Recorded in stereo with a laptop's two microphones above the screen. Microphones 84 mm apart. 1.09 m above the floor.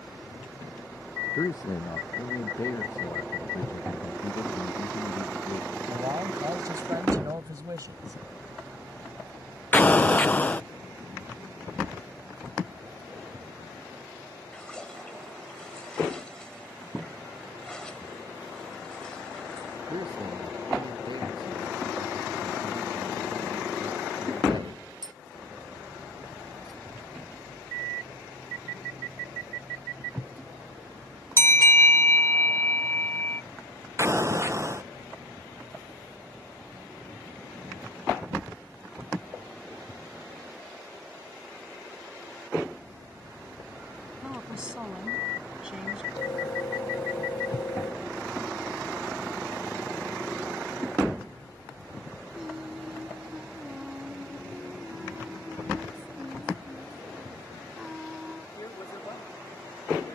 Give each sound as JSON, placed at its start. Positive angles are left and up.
{"t": 1.3, "sound": "a man speaking", "side_deg": 40}
{"t": 5.9, "sound": "a man speaking", "side_deg": -45}
{"t": 9.7, "sound": "an explosion", "side_deg": 20}
{"t": 14.5, "sound": "a splash", "side_deg": 10}
{"t": 19.9, "sound": "a man speaking", "side_deg": -80}
{"t": 25.0, "sound": "tapping", "side_deg": -55}
{"t": 31.4, "sound": "a bell", "side_deg": 30}
{"t": 34.0, "sound": "an explosion", "side_deg": -35}
{"t": 44.2, "sound": "a woman speaking", "side_deg": -10}
{"t": 46.2, "sound": "a phone ringing", "side_deg": 75}
{"t": 52.3, "sound": "singing", "side_deg": -10}
{"t": 58.6, "sound": "a man speaking", "side_deg": 50}